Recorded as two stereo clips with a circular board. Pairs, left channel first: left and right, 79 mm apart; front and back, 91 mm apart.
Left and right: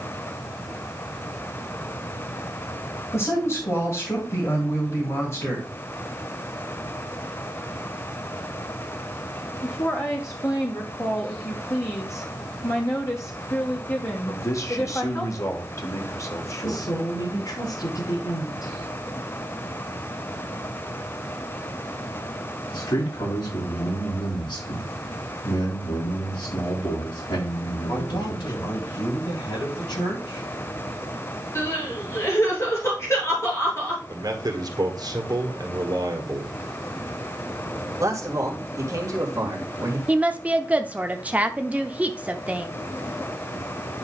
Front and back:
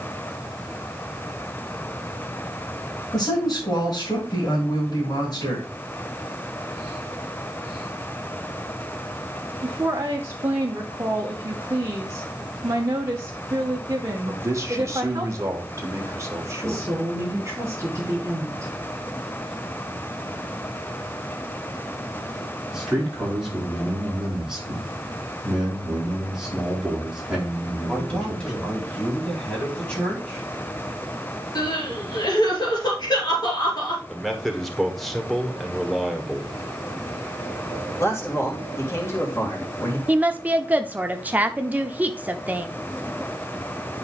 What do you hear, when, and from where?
3.1 s a man speaking: 45° left, 3.5 m
9.6 s a woman speaking: 130° left, 1.1 m
14.3 s a man speaking: 130° left, 1.3 m
16.6 s a woman speaking: 125° left, 6 m
22.7 s a man speaking: 95° left, 5.5 m
27.8 s a man speaking: 80° left, 3.5 m
31.6 s crying: 40° left, 3.5 m
34.1 s a man speaking: 90° right, 1.6 m
38.0 s a man speaking: 55° right, 2 m
40.1 s a woman speaking: 135° right, 0.7 m